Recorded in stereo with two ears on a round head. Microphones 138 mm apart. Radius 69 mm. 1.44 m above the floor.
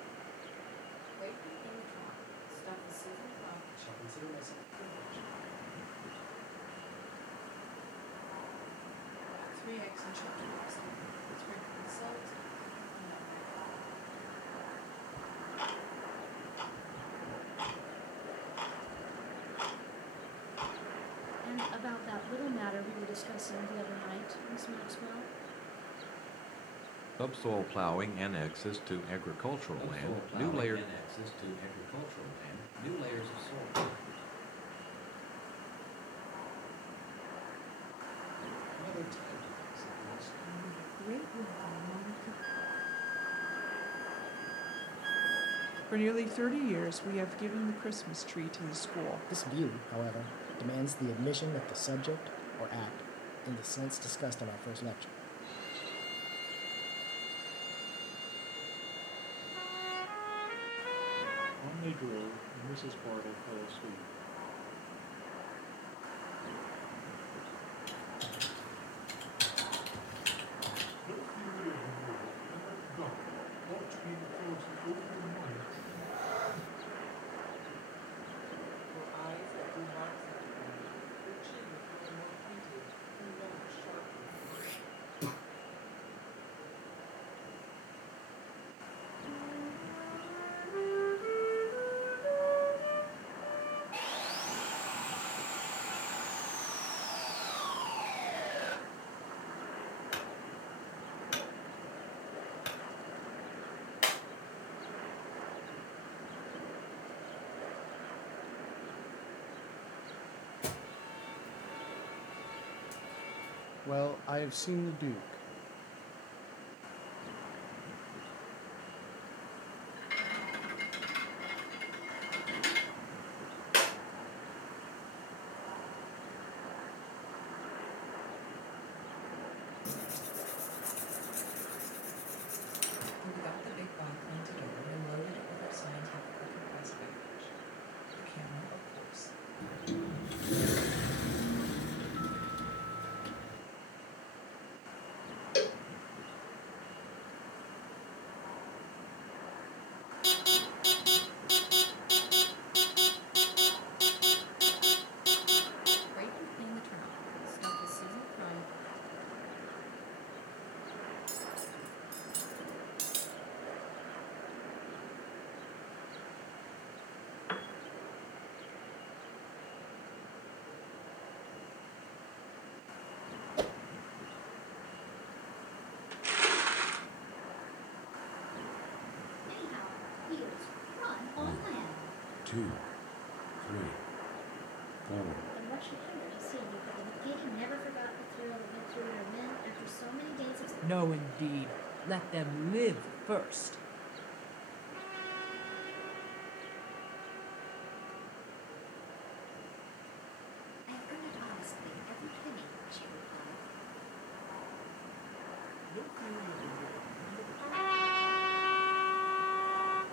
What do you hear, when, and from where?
1.2 s a woman speaking: 20° left (ahead or behind), 6 m
3.7 s a man speaking: 15° left (ahead or behind), 6 m
9.4 s a woman speaking: 50° left (ahead or behind), 3.5 m
15.2 s ticking: 15° left (ahead or behind), 1.5 m
21.4 s a woman speaking: 5° right (ahead or behind), 2 m
27.2 s a man speaking: 5° left (ahead or behind), 0.9 m
29.8 s a man speaking: 35° left (ahead or behind), 3.5 m
33.7 s a door slam: 25° right (ahead or behind), 3 m
38.7 s a man speaking: centre (ahead or behind), 6.5 m
40.4 s a woman speaking: 20° right (ahead or behind), 1.7 m
42.4 s a flute: centre (ahead or behind), 3 m
45.9 s a woman speaking: centre (ahead or behind), 0.7 m
49.3 s a man speaking: 30° left (ahead or behind), 0.7 m
55.4 s a violin: 20° left (ahead or behind), 7 m
59.5 s a trumpet: 5° left (ahead or behind), 2 m
61.6 s a man speaking: 45° right (ahead or behind), 1.4 m
67.9 s typing on a keyboard: 50° left (ahead or behind), 4 m
71.0 s a man speaking: 10° left (ahead or behind), 6.5 m
75.7 s a cat meowing: 45° right (ahead or behind), 1.0 m
78.9 s a woman speaking: 25° left (ahead or behind), 4.5 m
84.3 s throat clearing: 25° left (ahead or behind), 3.5 m
89.3 s a flute: 25° left (ahead or behind), 4.5 m
93.9 s sawing: 10° left (ahead or behind), 2.5 m
100.1 s a clunk: 80° left, 3 m
104.0 s breaking glass: 55° left (ahead or behind), 2 m
110.6 s an alarm: 40° left (ahead or behind), 3.5 m
113.8 s a man speaking: 20° left (ahead or behind), 0.7 m
120.0 s a rattle: 70° left (ahead or behind), 2.5 m
123.7 s breaking glass: 55° left (ahead or behind), 4 m
129.8 s tearing paper: 45° left (ahead or behind), 2.5 m
133.2 s a woman speaking: 40° left (ahead or behind), 4.5 m
139.6 s a sliding door: 75° left (ahead or behind), 0.9 m
145.6 s a cowbell: 70° left (ahead or behind), 0.7 m
150.2 s an alarm: 25° left (ahead or behind), 7 m
156.2 s a woman speaking: 70° left (ahead or behind), 1.4 m
157.6 s a bell: 5° right (ahead or behind), 1.1 m
161.3 s cutlery clinking: 35° right (ahead or behind), 1.7 m
167.5 s a piano: 15° left (ahead or behind), 0.7 m
173.6 s a whoosh: 30° right (ahead or behind), 0.8 m
176.1 s crushing: 15° right (ahead or behind), 0.9 m
179.5 s a woman speaking: 20° left (ahead or behind), 4.5 m
181.4 s a man speaking: 35° left (ahead or behind), 1.3 m
185.5 s a woman speaking: 35° left (ahead or behind), 3 m
187.2 s a woman speaking: 50° left (ahead or behind), 3 m
190.8 s a woman speaking: 10° right (ahead or behind), 0.9 m
194.8 s a trumpet: 15° right (ahead or behind), 5.5 m
200.9 s a woman speaking: 60° left (ahead or behind), 3 m
205.9 s a man speaking: 20° left (ahead or behind), 2.5 m
207.6 s a trumpet: 10° left (ahead or behind), 6 m